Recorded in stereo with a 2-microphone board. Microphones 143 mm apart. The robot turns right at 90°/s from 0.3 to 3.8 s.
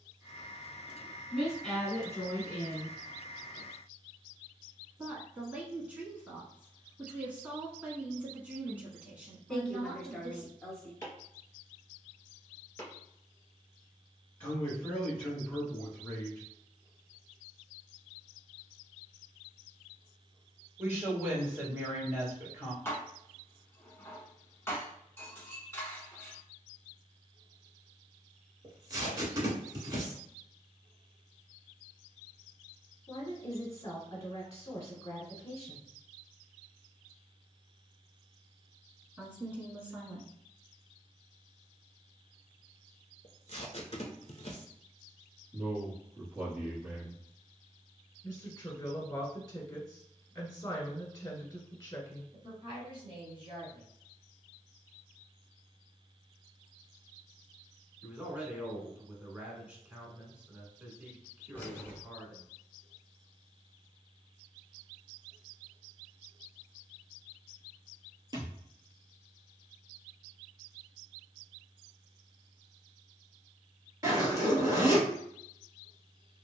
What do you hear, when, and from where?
1.3 s a woman speaking: 5° right (ahead or behind), 1.7 m; by 3.0 s 15° left (ahead or behind), 1.7 m
5.0 s a woman speaking: 10° right (ahead or behind), 1.0 m
9.5 s a woman speaking: 5° left (ahead or behind), 1.0 m
11.0 s chopping: 20° left (ahead or behind), 1.9 m
14.4 s a man speaking: 10° left (ahead or behind), 1.4 m
20.8 s a woman speaking: 15° right (ahead or behind), 1.9 m
22.9 s dishes clattering: 15° left (ahead or behind), 0.8 m
28.6 s tape being pulled: 30° right (ahead or behind), 1.2 m
33.1 s a woman speaking: 25° left (ahead or behind), 1.1 m
39.2 s a woman speaking: 10° right (ahead or behind), 1.2 m
43.2 s tape being pulled: 45° left (ahead or behind), 0.6 m
45.5 s a man speaking: 10° right (ahead or behind), 1.2 m
48.2 s a woman speaking: 30° left (ahead or behind), 1.3 m
52.3 s a woman speaking: 35° right (ahead or behind), 1.7 m
58.0 s a man speaking: 10° right (ahead or behind), 1.1 m
61.5 s keys jangling: 15° left (ahead or behind), 0.9 m
68.3 s a thud: 30° right (ahead or behind), 0.9 m
74.0 s a zipper: 25° right (ahead or behind), 1.8 m